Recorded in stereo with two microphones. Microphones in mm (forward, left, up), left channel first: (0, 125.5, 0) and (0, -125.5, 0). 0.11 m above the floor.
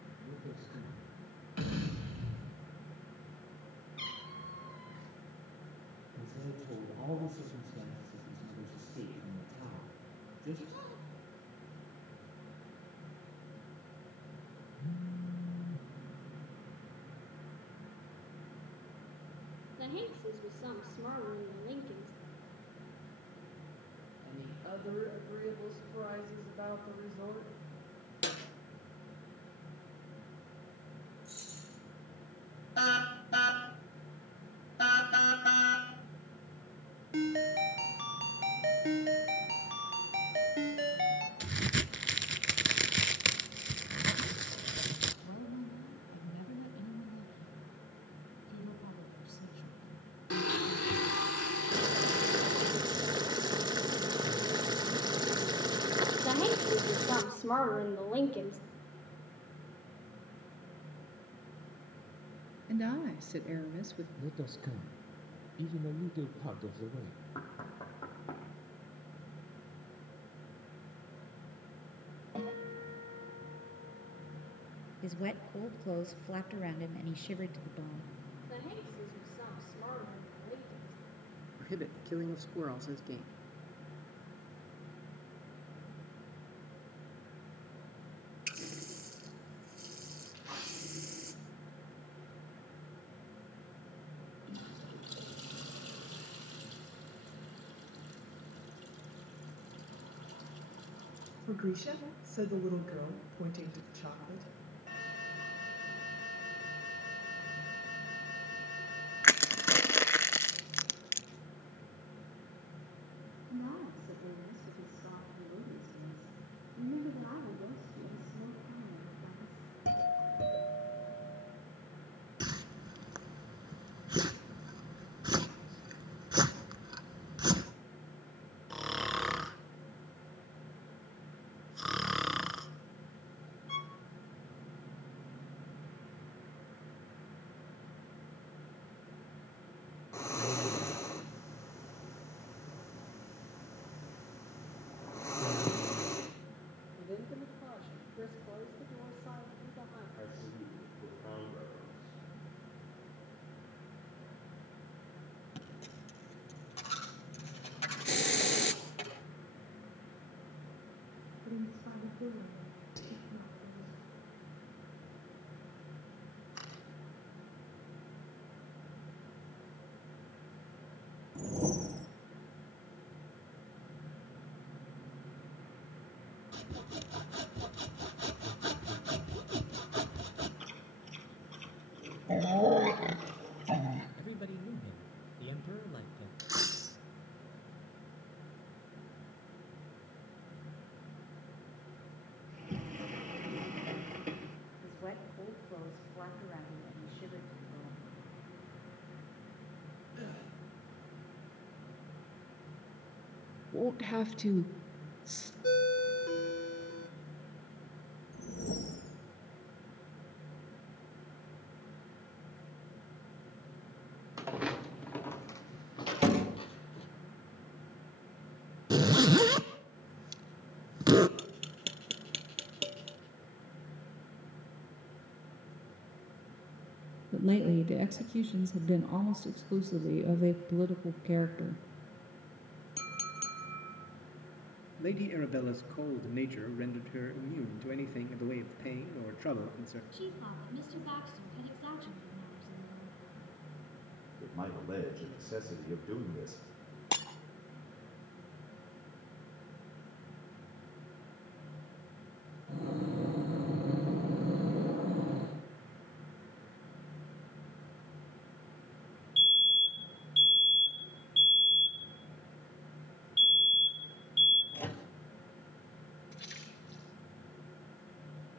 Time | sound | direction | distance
0.2 | a man speaking | 60° right (ahead or behind) | 7.5 m
1.6 | an explosion | 80° right | 6.5 m
4.0 | a cat meowing | 50° right (ahead or behind) | 9.5 m
6.2 | a man speaking | 45° right (ahead or behind) | 7 m
10.7 | a squeak | 60° right (ahead or behind) | 2 m
14.8 | a phone buzzing | 65° left (ahead or behind) | 1.2 m
19.8 | a woman speaking | 60° right (ahead or behind) | 3 m
24.2 | a woman speaking | 35° right (ahead or behind) | 5.5 m
28.2 | a clap | 45° left (ahead or behind) | 2.5 m
31.2 | keys jangling | 40° right (ahead or behind) | 6.5 m
32.8 | a car horn | 45° left (ahead or behind) | 2.5 m
37.1 | a ringtone | 50° right (ahead or behind) | 1.8 m
41.4 | a crack | 45° right (ahead or behind) | 0.5 m
45.2 | a woman speaking | 70° left (ahead or behind) | 4 m
50.3 | a blender | 75° left (ahead or behind) | 2.5 m
51.7 | boiling | 15° right (ahead or behind) | 0.7 m
56.2 | a woman speaking | 5° left (ahead or behind) | 4 m
62.7 | a woman speaking | 40° right (ahead or behind) | 1.6 m
64.2 | a man speaking | 15° right (ahead or behind) | 2.5 m
67.3 | knocking | 15° left (ahead or behind) | 6 m
72.3 | a guitar | 25° right (ahead or behind) | 8.5 m
75.0 | a woman speaking | 35° left (ahead or behind) | 2 m
78.5 | a woman speaking | 35° left (ahead or behind) | 7 m
81.6 | a man speaking | 15° right (ahead or behind) | 1.3 m
88.5 | a running tap | 35° right (ahead or behind) | 1.9 m
90.3 | a dropped coin | 10° right (ahead or behind) | 5.5 m
94.5 | a toilet flushing | 65° right (ahead or behind) | 4 m
101.5 | a woman speaking | 55° right (ahead or behind) | 5 m
104.9 | an alarm | 30° right (ahead or behind) | 8.5 m
109.2 | crushing | 10° left (ahead or behind) | 0.7 m
113.5 | a woman speaking | 75° right (ahead or behind) | 5 m
119.8 | a doorbell | 75° right (ahead or behind) | 9.5 m
122.4 | a whoosh | 15° right (ahead or behind) | 0.8 m
128.7 | snoring | centre (ahead or behind) | 1.3 m
133.7 | a violin | 25° left (ahead or behind) | 0.9 m
140.1 | snoring | 10° left (ahead or behind) | 2.5 m
147.0 | a woman speaking | 5° right (ahead or behind) | 3.5 m
150.2 | a man speaking | 10° left (ahead or behind) | 10 m
155.6 | a dropped coin | 25° left (ahead or behind) | 9 m
158.1 | a hiss | 45° left (ahead or behind) | 1.6 m
161.4 | a woman speaking | 65° right (ahead or behind) | 6 m
163.0 | whispering | 10° left (ahead or behind) | 3.5 m
166.6 | a camera shutter | 75° right (ahead or behind) | 3 m
171.3 | a whoosh | 30° right (ahead or behind) | 2.5 m
176.5 | sawing | 50° right (ahead or behind) | 1.2 m
180.6 | chewing | 30° right (ahead or behind) | 2 m
184.2 | a man speaking | 20° left (ahead or behind) | 1.7 m
186.4 | a dropped coin | 15° right (ahead or behind) | 0.6 m
192.5 | a sliding door | 30° right (ahead or behind) | 2.5 m
194.8 | a woman speaking | 10° left (ahead or behind) | 9.5 m
200.2 | a gasp | 60° right (ahead or behind) | 8.5 m
203.7 | a woman speaking | centre (ahead or behind) | 1.5 m
205.6 | a ringtone | 75° left (ahead or behind) | 3 m
208.3 | a whoosh | 60° left (ahead or behind) | 3.5 m
214.4 | footsteps | 15° right (ahead or behind) | 1.9 m
216.1 | a door slam | 25° right (ahead or behind) | 8.5 m
218.9 | a zipper | 15° right (ahead or behind) | 0.7 m
221.4 | tapping | 25° right (ahead or behind) | 2 m
227.3 | a woman speaking | 25° right (ahead or behind) | 1.5 m
233.0 | a clink | 25° right (ahead or behind) | 1.8 m
235.0 | a man speaking | 50° left (ahead or behind) | 2.5 m
240.1 | a woman speaking | 65° right (ahead or behind) | 4.5 m
244.4 | a man speaking | 15° right (ahead or behind) | 8 m
247.1 | breaking glass | 45° left (ahead or behind) | 1.3 m
252.7 | breathing | 40° right (ahead or behind) | 9 m
259.4 | a fire alarm | 25° right (ahead or behind) | 2.5 m
264.7 | a microwave | 5° left (ahead or behind) | 2.5 m
266.3 | a splash | 45° left (ahead or behind) | 8 m